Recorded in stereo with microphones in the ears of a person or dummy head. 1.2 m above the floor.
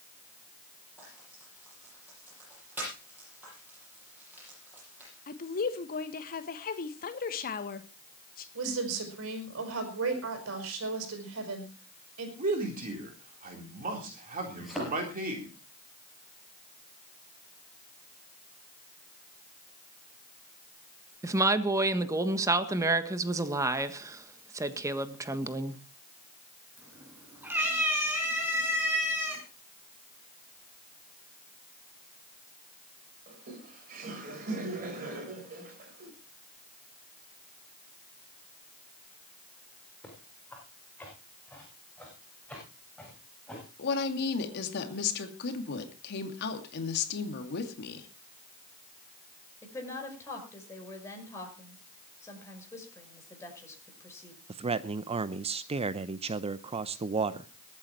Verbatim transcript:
I believe we're going to have a heavy thunder shower. Wisdom Supreme, oh how great art thou showest in heaven. And really, dear, I must have him for my pain. If my boy in the golden South Americas was alive, said Caleb, trembling. What I mean is that Mister Goodwood came out in the steamer with me. They could not have talked as they were then talking, sometimes whispering as the Duchess could perceive. The threatening armies stared at each other across the water.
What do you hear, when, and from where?
1.0 s frying: 10° right (ahead or behind), 10 m
5.3 s a woman speaking: 45° left (ahead or behind), 1.4 m
8.6 s a woman speaking: 85° right, 5 m
12.4 s a man speaking: 45° right (ahead or behind), 4 m
14.6 s a thud: 5° right (ahead or behind), 5 m
21.2 s a woman speaking: 15° right (ahead or behind), 1.5 m
26.8 s a cat meowing: 10° right (ahead or behind), 4 m
33.3 s laughter: 50° right (ahead or behind), 4.5 m
40.0 s footsteps: 10° left (ahead or behind), 7.5 m; by 43.6 s 5° left (ahead or behind), 9.5 m
43.8 s a woman speaking: 60° left (ahead or behind), 2.5 m
49.6 s a woman speaking: 15° left (ahead or behind), 6 m
54.5 s a man speaking: 30° right (ahead or behind), 0.6 m